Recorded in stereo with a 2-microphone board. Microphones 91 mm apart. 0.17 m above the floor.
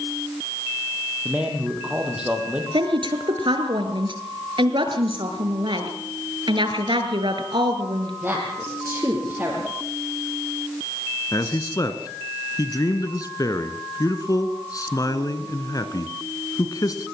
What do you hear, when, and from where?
1.2 s a man speaking: 15° right (ahead or behind), 5 m
2.7 s a woman speaking: 65° right (ahead or behind), 3 m
8.2 s a woman speaking: 20° right (ahead or behind), 4.5 m
11.3 s a man speaking: 40° left (ahead or behind), 1.8 m